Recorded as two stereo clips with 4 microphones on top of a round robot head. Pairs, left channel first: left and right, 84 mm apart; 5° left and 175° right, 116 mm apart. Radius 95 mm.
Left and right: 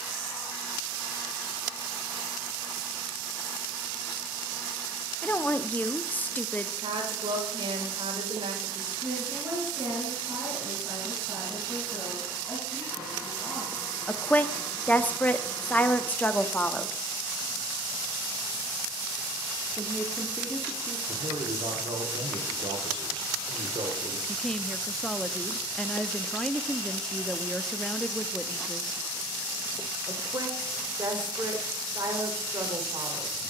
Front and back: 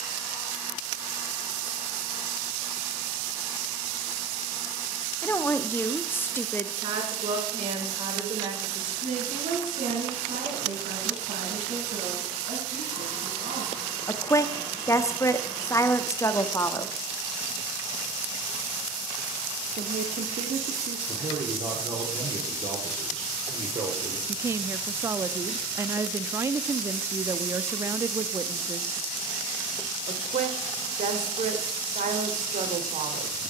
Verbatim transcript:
I don't want you, stupid. Todd's gloved hand powdered the mattress. Nancy was standing quietly by the side of the girl. A quick, desperate, silent struggle followed. When he had completed the piece, Harry did not know any of his officers. He felt he came here for solitude, and I've been trying to convince you that we are surrounded with witnesses. A quick, desperate, silent struggle followed.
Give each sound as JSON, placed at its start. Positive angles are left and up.
{"t": 5.2, "sound": "a woman speaking", "azimuth_deg": 50, "distance_m": 0.7}
{"t": 6.8, "sound": "a woman speaking", "azimuth_deg": -130, "distance_m": 2.5}
{"t": 9.0, "sound": "a woman speaking", "azimuth_deg": 180, "distance_m": 5.0}
{"t": 14.1, "sound": "a woman speaking", "azimuth_deg": 35, "distance_m": 1.0}
{"t": 19.8, "sound": "a woman speaking", "azimuth_deg": 180, "distance_m": 1.1}
{"t": 21.1, "sound": "a man speaking", "azimuth_deg": -125, "distance_m": 1.7}
{"t": 24.3, "sound": "a woman speaking", "azimuth_deg": 165, "distance_m": 0.6}
{"t": 30.1, "sound": "a woman speaking", "azimuth_deg": -150, "distance_m": 1.8}